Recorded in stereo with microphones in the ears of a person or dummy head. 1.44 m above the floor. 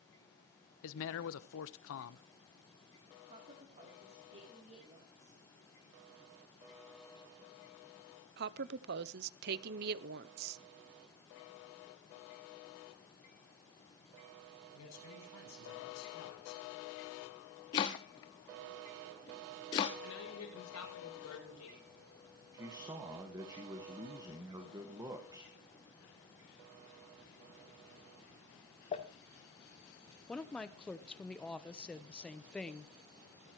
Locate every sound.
0.8 s a man speaking: 75° left (ahead or behind), 1.1 m
3.3 s a woman speaking: 35° right (ahead or behind), 3.5 m
8.4 s a woman speaking: 60° right (ahead or behind), 0.7 m
14.7 s a man speaking: 90° left, 9 m
17.7 s chopping: 20° left (ahead or behind), 0.9 m
20.0 s a woman speaking: 90° left, 7 m
22.5 s a man speaking: 20° right (ahead or behind), 1.7 m
28.9 s crumpling: 35° left (ahead or behind), 1.5 m
30.3 s a woman speaking: 5° left (ahead or behind), 0.9 m